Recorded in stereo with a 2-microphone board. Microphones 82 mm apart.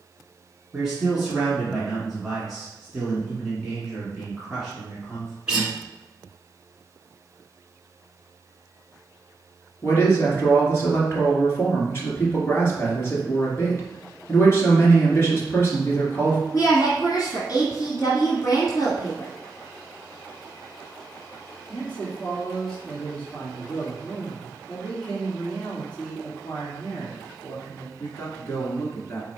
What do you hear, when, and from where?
0.7 s a man speaking: 5° right (ahead or behind), 1.6 m
5.5 s a guitar: 10° right (ahead or behind), 2 m
9.8 s a man speaking: 30° left (ahead or behind), 1.8 m
16.5 s a woman speaking: 45° left (ahead or behind), 1.4 m
21.7 s a man speaking: 20° left (ahead or behind), 1.8 m
28.0 s a man speaking: 30° left (ahead or behind), 1.3 m